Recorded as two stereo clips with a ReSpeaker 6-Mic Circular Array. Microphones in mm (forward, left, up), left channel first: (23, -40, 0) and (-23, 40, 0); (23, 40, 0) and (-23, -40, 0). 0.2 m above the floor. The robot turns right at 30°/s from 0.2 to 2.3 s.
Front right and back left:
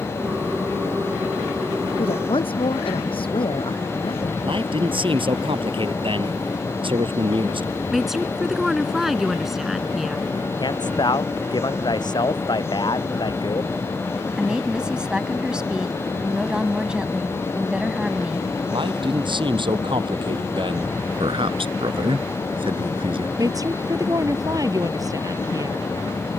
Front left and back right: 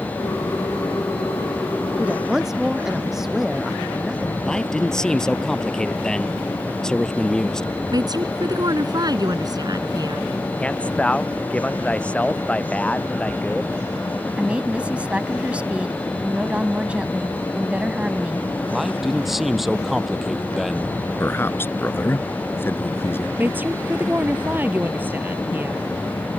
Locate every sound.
2.0 s a woman speaking: 45° right; by 4.3 s 35° right
4.4 s a man speaking: 145° left
7.9 s a woman speaking: 155° right
10.6 s a man speaking: 20° right
14.4 s a woman speaking: 175° right
18.7 s a man speaking: 150° left
21.2 s a man speaking: 125° left
23.4 s a woman speaking: 170° left